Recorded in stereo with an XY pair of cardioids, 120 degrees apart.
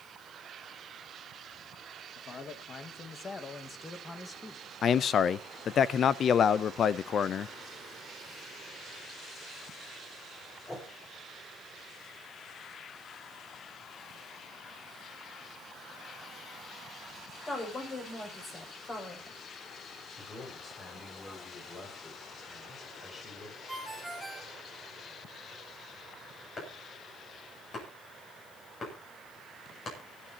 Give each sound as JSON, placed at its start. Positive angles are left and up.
{"t": 2.1, "sound": "a man speaking", "azimuth_deg": 50, "distance_m": 2.0}
{"t": 4.8, "sound": "a man speaking", "azimuth_deg": 50, "distance_m": 0.7}
{"t": 10.7, "sound": "a whoosh", "azimuth_deg": 20, "distance_m": 5.0}
{"t": 17.5, "sound": "a woman speaking", "azimuth_deg": 25, "distance_m": 7.0}
{"t": 20.2, "sound": "a man speaking", "azimuth_deg": 20, "distance_m": 6.0}
{"t": 23.7, "sound": "a ringtone", "azimuth_deg": -5, "distance_m": 5.5}
{"t": 26.6, "sound": "chopping", "azimuth_deg": 40, "distance_m": 8.0}